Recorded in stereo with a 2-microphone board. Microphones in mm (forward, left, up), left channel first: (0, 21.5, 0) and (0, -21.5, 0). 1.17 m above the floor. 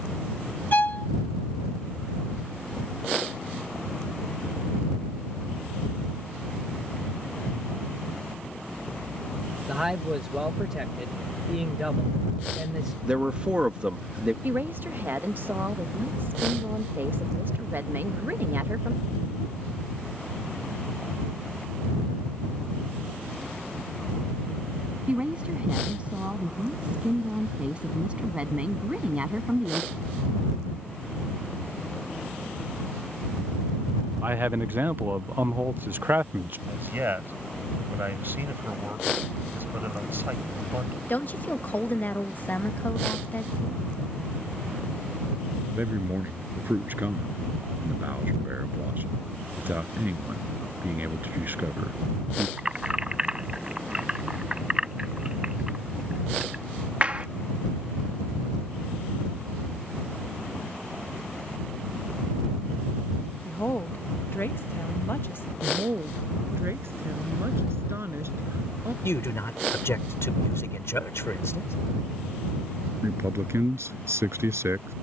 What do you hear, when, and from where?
0.7 s a violin: 45° left (ahead or behind)
9.7 s a man speaking: 15° right (ahead or behind)
13.1 s a man speaking: 25° right (ahead or behind)
14.4 s a woman speaking: 50° right (ahead or behind)
25.1 s a woman speaking: 25° right (ahead or behind)
34.2 s a man speaking: 50° right (ahead or behind)
36.7 s a man speaking: 55° right (ahead or behind)
41.1 s a woman speaking: 45° left (ahead or behind)
45.7 s a man speaking: 45° right (ahead or behind)
52.6 s keys jangling: 20° right (ahead or behind)
57.0 s a clap: 30° right (ahead or behind)
63.5 s a woman speaking: 60° left (ahead or behind)
65.6 s a woman speaking: 70° right (ahead or behind)
69.0 s a man speaking: 85° left
73.0 s a man speaking: 90° right